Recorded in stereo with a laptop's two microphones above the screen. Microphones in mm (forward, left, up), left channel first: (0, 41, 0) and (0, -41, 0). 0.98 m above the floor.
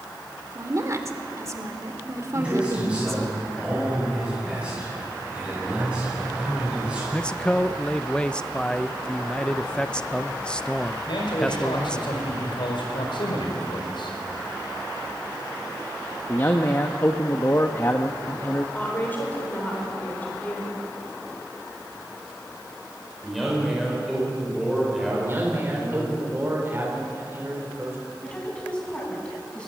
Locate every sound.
0.6 s a woman speaking: 40° right (ahead or behind), 2.5 m
2.3 s a man speaking: 15° right (ahead or behind), 8.5 m
7.1 s a man speaking: 10° left (ahead or behind), 0.6 m
11.1 s a man speaking: 75° left (ahead or behind), 4.5 m
16.3 s a man speaking: 30° left (ahead or behind), 0.9 m
18.8 s a woman speaking: 25° left (ahead or behind), 4 m
23.2 s a man speaking: centre (ahead or behind), 4.5 m
25.2 s a man speaking: 30° right (ahead or behind), 4 m
28.2 s a woman speaking: 15° left (ahead or behind), 7 m